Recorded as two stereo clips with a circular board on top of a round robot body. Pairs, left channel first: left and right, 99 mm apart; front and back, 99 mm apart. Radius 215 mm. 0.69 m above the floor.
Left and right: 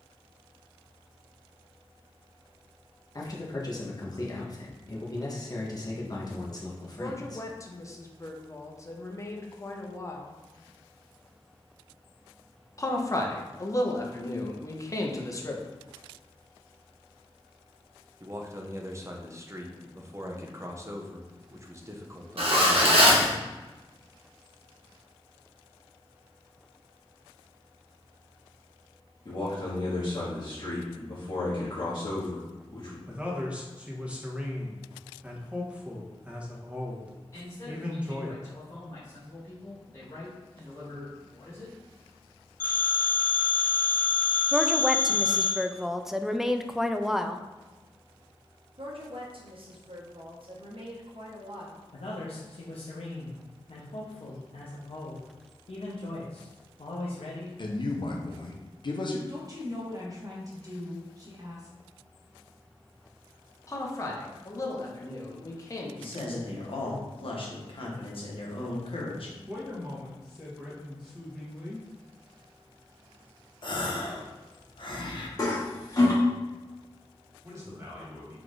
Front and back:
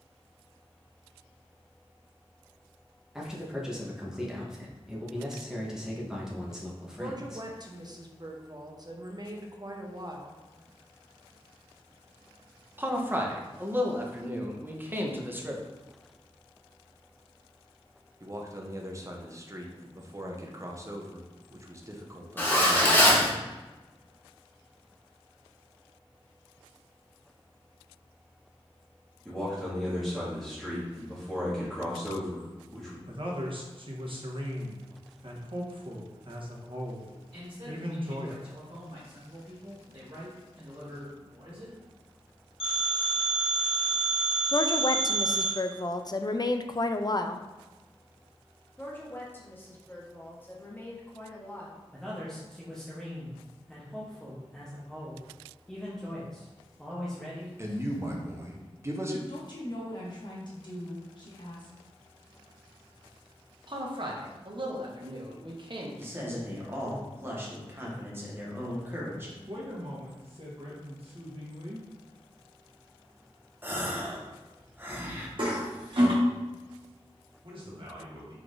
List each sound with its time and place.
3.1 s a man speaking: 100° left, 1.1 m
7.0 s a woman speaking: 140° left, 0.9 m
12.8 s a man speaking: 120° left, 1.0 m
18.2 s a man speaking: 135° right, 0.8 m
22.4 s a zipper: 70° right, 1.0 m
29.2 s a man speaking: 90° left, 1.4 m
33.1 s a man speaking: 165° right, 1.2 m
37.3 s a man speaking: 145° left, 1.6 m
42.6 s a phone ringing: 20° left, 1.9 m
44.5 s a woman speaking: 5° right, 0.5 m
48.8 s a woman speaking: 70° right, 1.2 m
51.9 s a man speaking: 85° left, 1.0 m
57.6 s a man speaking: 120° left, 0.9 m
59.3 s a woman speaking: 40° right, 1.5 m
63.7 s a man speaking: 145° left, 1.1 m
66.0 s a man speaking: 115° left, 1.4 m
69.5 s a man speaking: 165° right, 1.3 m
73.6 s a gasp: 115° left, 1.1 m
75.4 s a toilet flushing: 145° left, 1.3 m
77.4 s a man speaking: 150° right, 1.9 m